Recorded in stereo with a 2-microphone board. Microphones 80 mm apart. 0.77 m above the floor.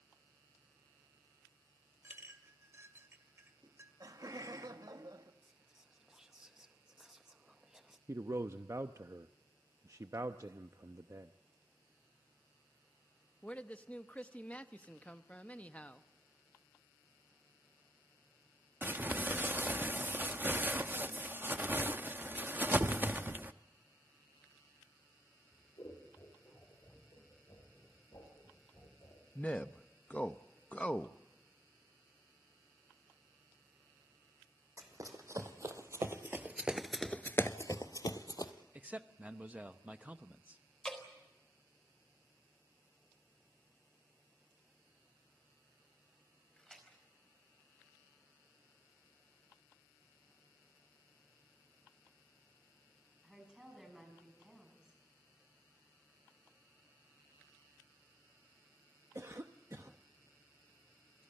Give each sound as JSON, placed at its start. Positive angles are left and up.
{"t": 2.0, "sound": "a clink", "side_deg": -35, "distance_m": 1.8}
{"t": 3.6, "sound": "laughter", "side_deg": -50, "distance_m": 1.3}
{"t": 5.4, "sound": "whispering", "side_deg": -10, "distance_m": 0.9}
{"t": 8.1, "sound": "a man speaking", "side_deg": -40, "distance_m": 0.6}
{"t": 13.4, "sound": "a man speaking", "side_deg": 20, "distance_m": 0.8}
{"t": 18.8, "sound": "crumpling", "side_deg": -25, "distance_m": 0.7}
{"t": 25.5, "sound": "scissors", "side_deg": 60, "distance_m": 8.0}
{"t": 29.4, "sound": "a man speaking", "side_deg": 20, "distance_m": 0.6}
{"t": 34.8, "sound": "running footsteps", "side_deg": -45, "distance_m": 2.5}
{"t": 38.8, "sound": "a man speaking", "side_deg": -20, "distance_m": 0.8}
{"t": 40.8, "sound": "dripping", "side_deg": 10, "distance_m": 4.0}
{"t": 46.6, "sound": "a splash", "side_deg": 15, "distance_m": 5.0}
{"t": 53.2, "sound": "a woman speaking", "side_deg": -10, "distance_m": 6.0}
{"t": 59.1, "sound": "a cough", "side_deg": -35, "distance_m": 0.9}